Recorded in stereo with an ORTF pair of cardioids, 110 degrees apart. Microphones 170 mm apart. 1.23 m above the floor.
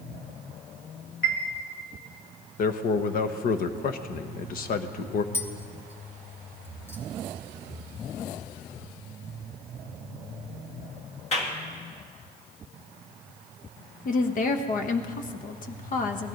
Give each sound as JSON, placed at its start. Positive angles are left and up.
{"t": 1.2, "sound": "a chime", "azimuth_deg": -15, "distance_m": 1.6}
{"t": 2.6, "sound": "a man speaking", "azimuth_deg": 60, "distance_m": 1.0}
{"t": 5.3, "sound": "tapping", "azimuth_deg": 15, "distance_m": 1.7}
{"t": 11.3, "sound": "a clap", "azimuth_deg": 40, "distance_m": 2.0}
{"t": 14.1, "sound": "a woman speaking", "azimuth_deg": 50, "distance_m": 1.0}